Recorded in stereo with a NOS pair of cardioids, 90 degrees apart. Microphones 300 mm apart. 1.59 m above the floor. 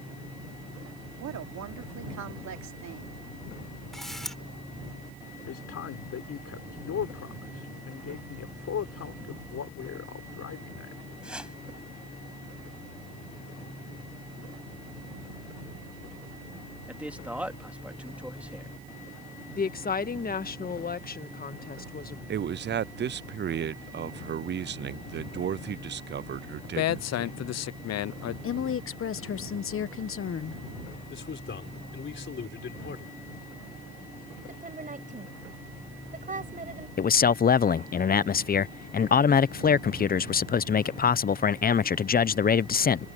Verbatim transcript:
What a wonderfully complex thing. It is time that you kept your promise and gave me a full account of what we're all driving at. At this thought, Passepartout tore his hair. The exciting national election contest was a... It was at this period of her reasoning that Dorothy discovered her dignity. Bad sign for the sick man. Are... Emily expressed her sincere concern. This was done, and we saluted in order. September nineteenth. The class met at... It was self-leveling in an atmosphere, and automatic flare computers were supposed to make it possible for an amateur to judge the rate of descent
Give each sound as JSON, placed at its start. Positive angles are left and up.
{"t": 1.2, "sound": "a woman speaking", "azimuth_deg": -70}
{"t": 3.9, "sound": "a camera shutter", "azimuth_deg": 0}
{"t": 5.5, "sound": "a man speaking", "azimuth_deg": 55}
{"t": 11.2, "sound": "a whoosh", "azimuth_deg": -5}
{"t": 16.9, "sound": "a man speaking", "azimuth_deg": -5}
{"t": 19.6, "sound": "a woman speaking", "azimuth_deg": 30}
{"t": 22.3, "sound": "a man speaking", "azimuth_deg": -35}
{"t": 26.6, "sound": "a man speaking", "azimuth_deg": 60}
{"t": 28.4, "sound": "a woman speaking", "azimuth_deg": 45}
{"t": 31.1, "sound": "a man speaking", "azimuth_deg": 40}
{"t": 34.5, "sound": "a woman speaking", "azimuth_deg": -25}
{"t": 37.0, "sound": "a man speaking", "azimuth_deg": 30}